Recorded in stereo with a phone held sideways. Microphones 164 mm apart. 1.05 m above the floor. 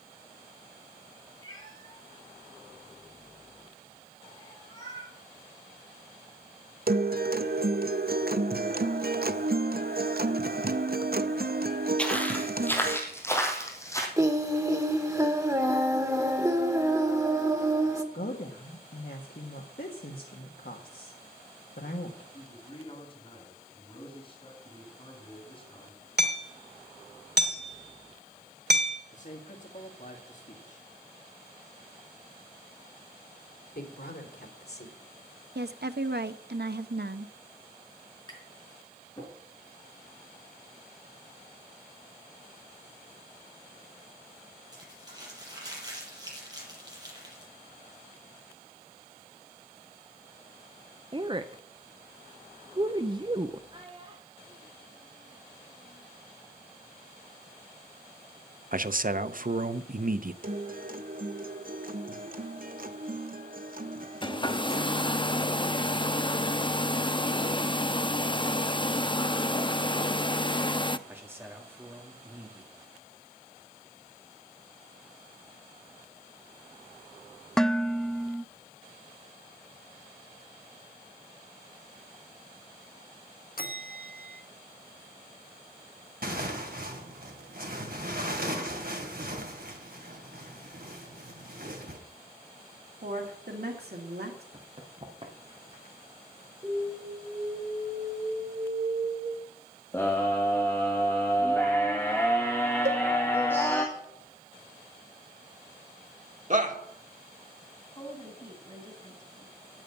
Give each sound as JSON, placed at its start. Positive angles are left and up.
{"t": 1.4, "sound": "a cat meowing", "side_deg": 25, "distance_m": 7.5}
{"t": 6.9, "sound": "a guitar", "side_deg": -70, "distance_m": 0.7}
{"t": 12.0, "sound": "footsteps", "side_deg": 5, "distance_m": 1.9}
{"t": 14.2, "sound": "singing", "side_deg": -20, "distance_m": 1.2}
{"t": 18.1, "sound": "a woman speaking", "side_deg": 75, "distance_m": 1.5}
{"t": 22.3, "sound": "a man speaking", "side_deg": 30, "distance_m": 8.0}
{"t": 26.2, "sound": "hammering", "side_deg": -80, "distance_m": 2.0}
{"t": 29.1, "sound": "a man speaking", "side_deg": 50, "distance_m": 2.0}
{"t": 33.8, "sound": "a woman speaking", "side_deg": 80, "distance_m": 3.0}
{"t": 35.5, "sound": "a woman speaking", "side_deg": -85, "distance_m": 0.8}
{"t": 38.3, "sound": "tapping", "side_deg": 25, "distance_m": 5.0}
{"t": 44.7, "sound": "crumpling", "side_deg": -25, "distance_m": 6.0}
{"t": 51.1, "sound": "a woman speaking", "side_deg": -30, "distance_m": 0.6}
{"t": 53.7, "sound": "a child speaking", "side_deg": -30, "distance_m": 1.8}
{"t": 58.7, "sound": "a man speaking", "side_deg": -60, "distance_m": 0.7}
{"t": 60.4, "sound": "a guitar", "side_deg": -60, "distance_m": 0.9}
{"t": 64.2, "sound": "a hair dryer", "side_deg": 30, "distance_m": 0.5}
{"t": 71.1, "sound": "a man speaking", "side_deg": -15, "distance_m": 2.5}
{"t": 77.6, "sound": "dishes clattering", "side_deg": 5, "distance_m": 0.5}
{"t": 83.6, "sound": "a bell", "side_deg": 65, "distance_m": 1.2}
{"t": 86.2, "sound": "tearing paper", "side_deg": -65, "distance_m": 2.5}
{"t": 93.0, "sound": "a woman speaking", "side_deg": -80, "distance_m": 2.0}
{"t": 94.5, "sound": "running footsteps", "side_deg": -30, "distance_m": 4.5}
{"t": 96.6, "sound": "an alarm", "side_deg": -15, "distance_m": 7.0}
{"t": 99.9, "sound": "a scream", "side_deg": 15, "distance_m": 1.7}
{"t": 102.8, "sound": "a cowbell", "side_deg": -60, "distance_m": 2.5}
{"t": 106.5, "sound": "a shout", "side_deg": -50, "distance_m": 1.8}
{"t": 107.9, "sound": "a woman speaking", "side_deg": 25, "distance_m": 8.0}